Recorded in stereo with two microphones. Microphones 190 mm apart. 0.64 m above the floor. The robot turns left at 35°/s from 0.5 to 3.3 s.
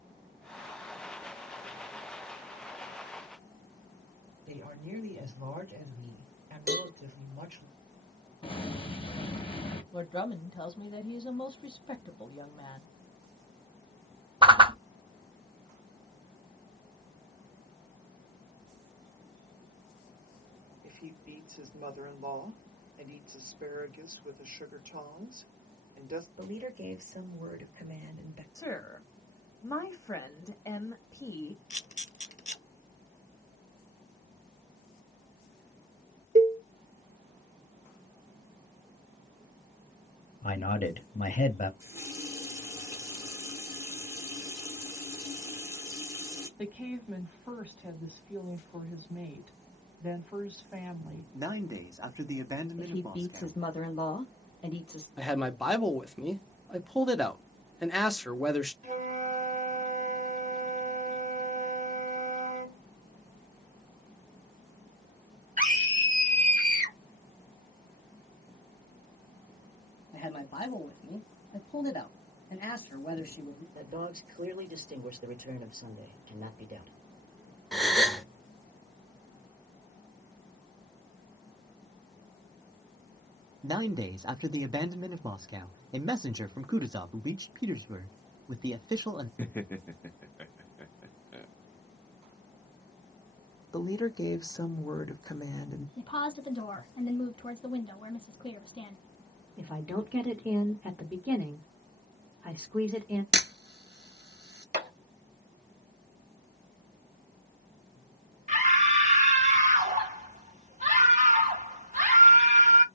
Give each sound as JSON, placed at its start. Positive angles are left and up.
{"t": 4.5, "sound": "a woman speaking", "side_deg": -40, "distance_m": 2.5}
{"t": 6.7, "sound": "a cowbell", "side_deg": -50, "distance_m": 2.0}
{"t": 8.4, "sound": "an explosion", "side_deg": 25, "distance_m": 1.0}
{"t": 9.9, "sound": "a woman speaking", "side_deg": 25, "distance_m": 1.1}
{"t": 14.4, "sound": "a whoosh", "side_deg": -25, "distance_m": 0.7}
{"t": 20.8, "sound": "a woman speaking", "side_deg": -45, "distance_m": 1.9}
{"t": 26.4, "sound": "a woman speaking", "side_deg": -40, "distance_m": 2.0}
{"t": 28.6, "sound": "a woman speaking", "side_deg": 15, "distance_m": 1.2}
{"t": 31.7, "sound": "a camera shutter", "side_deg": 40, "distance_m": 0.9}
{"t": 36.4, "sound": "a cowbell", "side_deg": -40, "distance_m": 0.6}
{"t": 40.4, "sound": "a man speaking", "side_deg": 40, "distance_m": 0.7}
{"t": 41.8, "sound": "a running tap", "side_deg": -15, "distance_m": 1.7}
{"t": 46.6, "sound": "a woman speaking", "side_deg": -10, "distance_m": 1.4}
{"t": 51.3, "sound": "a man speaking", "side_deg": -20, "distance_m": 1.1}
{"t": 52.8, "sound": "a woman speaking", "side_deg": 25, "distance_m": 0.8}
{"t": 55.2, "sound": "a man speaking", "side_deg": 0, "distance_m": 0.8}
{"t": 58.8, "sound": "a flute", "side_deg": -45, "distance_m": 2.0}
{"t": 65.6, "sound": "a scream", "side_deg": -40, "distance_m": 2.5}
{"t": 70.1, "sound": "a man speaking", "side_deg": 30, "distance_m": 1.0}
{"t": 73.8, "sound": "a man speaking", "side_deg": -45, "distance_m": 2.0}
{"t": 77.7, "sound": "a gasp", "side_deg": 0, "distance_m": 1.5}
{"t": 83.6, "sound": "a man speaking", "side_deg": -20, "distance_m": 0.6}
{"t": 89.4, "sound": "laughter", "side_deg": 10, "distance_m": 0.7}
{"t": 93.7, "sound": "a woman speaking", "side_deg": 20, "distance_m": 0.8}
{"t": 96.0, "sound": "a woman speaking", "side_deg": 25, "distance_m": 1.2}
{"t": 99.6, "sound": "a woman speaking", "side_deg": -10, "distance_m": 1.4}
{"t": 103.3, "sound": "a camera shutter", "side_deg": -60, "distance_m": 1.3}
{"t": 104.7, "sound": "a clap", "side_deg": -60, "distance_m": 1.3}
{"t": 108.5, "sound": "a scream", "side_deg": -40, "distance_m": 1.9}